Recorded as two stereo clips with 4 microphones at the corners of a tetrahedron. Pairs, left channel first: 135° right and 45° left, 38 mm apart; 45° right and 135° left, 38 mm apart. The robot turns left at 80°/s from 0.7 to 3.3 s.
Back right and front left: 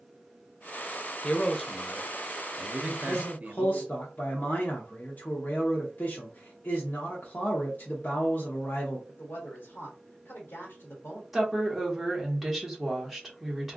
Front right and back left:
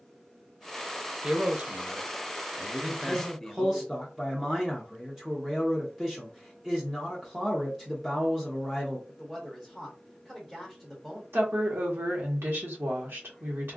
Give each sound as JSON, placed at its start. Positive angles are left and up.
{"t": 1.2, "sound": "a man speaking", "azimuth_deg": -170, "distance_m": 0.7}
{"t": 2.9, "sound": "a man speaking", "azimuth_deg": -105, "distance_m": 0.8}
{"t": 9.1, "sound": "a man speaking", "azimuth_deg": -140, "distance_m": 1.2}
{"t": 11.3, "sound": "a woman speaking", "azimuth_deg": 130, "distance_m": 1.4}